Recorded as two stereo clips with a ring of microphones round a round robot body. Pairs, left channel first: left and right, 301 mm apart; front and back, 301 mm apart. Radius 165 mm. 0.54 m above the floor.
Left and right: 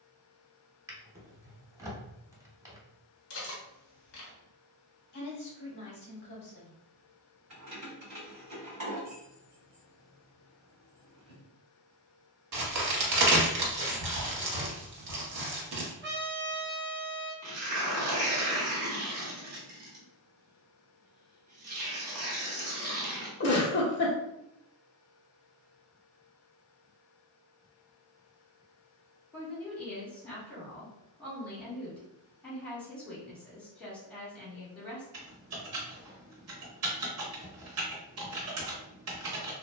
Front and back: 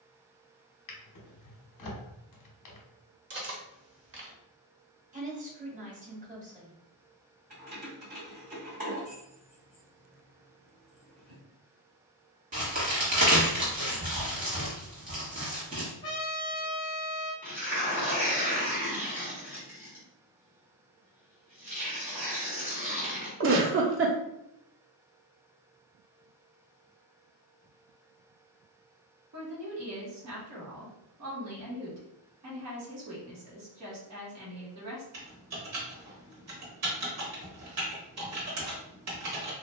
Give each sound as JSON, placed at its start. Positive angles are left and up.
{"t": 0.9, "sound": "a drawer", "azimuth_deg": -10, "distance_m": 0.8}
{"t": 3.3, "sound": "cutlery clinking", "azimuth_deg": 135, "distance_m": 0.8}
{"t": 5.1, "sound": "a woman speaking", "azimuth_deg": 125, "distance_m": 1.2}
{"t": 7.5, "sound": "keys jangling", "azimuth_deg": -115, "distance_m": 1.3}
{"t": 12.5, "sound": "a crack", "azimuth_deg": -115, "distance_m": 0.7}
{"t": 16.0, "sound": "a trumpet", "azimuth_deg": -70, "distance_m": 0.8}
{"t": 17.4, "sound": "tearing paper", "azimuth_deg": -95, "distance_m": 1.3}
{"t": 23.4, "sound": "a giggle", "azimuth_deg": 140, "distance_m": 0.6}
{"t": 29.3, "sound": "a woman speaking", "azimuth_deg": 175, "distance_m": 1.3}
{"t": 35.1, "sound": "typing on a keyboard", "azimuth_deg": -135, "distance_m": 0.7}